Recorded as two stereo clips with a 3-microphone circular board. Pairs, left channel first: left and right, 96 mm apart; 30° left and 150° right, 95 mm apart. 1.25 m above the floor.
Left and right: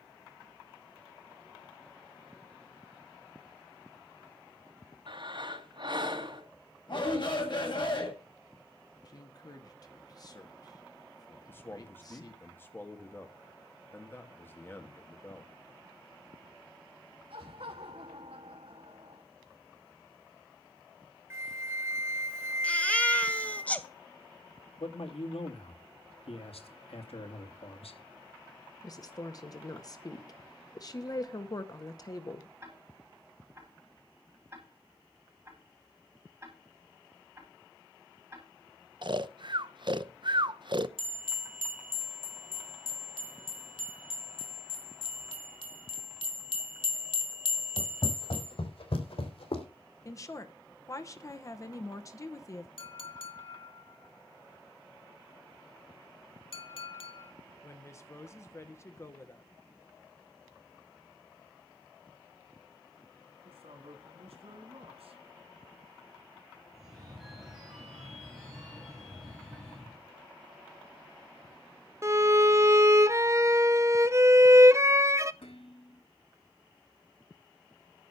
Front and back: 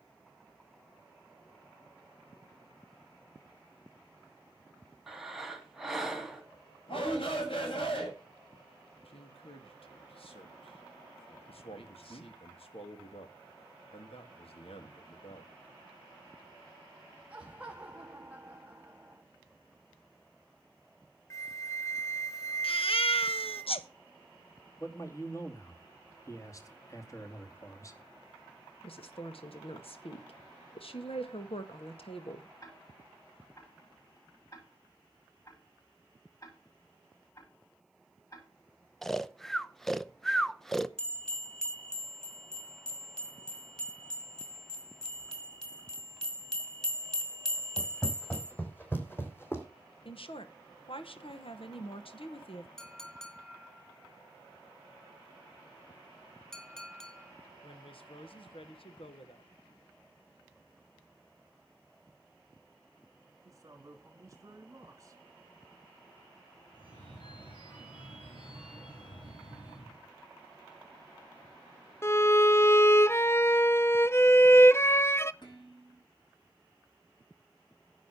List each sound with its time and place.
5.1 s breathing: 65° right, 2 m
6.9 s a shout: 55° left, 6.5 m
9.1 s a man speaking: 45° left, 2.5 m
11.5 s a man speaking: 20° left, 1.8 m
17.3 s laughter: 75° right, 1.7 m
21.3 s a flute: 25° right, 4 m
22.6 s a baby crying: 15° left, 0.9 m
24.8 s a man speaking: 85° left, 2.5 m
28.8 s a woman speaking: 40° left, 1.8 m
32.6 s ticking: 25° right, 7 m
39.0 s snoring: 55° right, 0.6 m
41.0 s a bell: 115° left, 2.5 m
47.8 s footsteps: 105° left, 4.5 m; by 49.6 s 95° left, 4 m
50.0 s a woman speaking: 35° left, 1.2 m
52.8 s a clink: 115° left, 1.8 m
57.6 s a woman speaking: 30° left, 1.3 m
63.5 s a man speaking: 95° right, 3 m
66.7 s a phone ringing: 5° right, 6 m
72.0 s a violin: 35° right, 0.5 m
75.4 s dishes clattering: 70° left, 6.5 m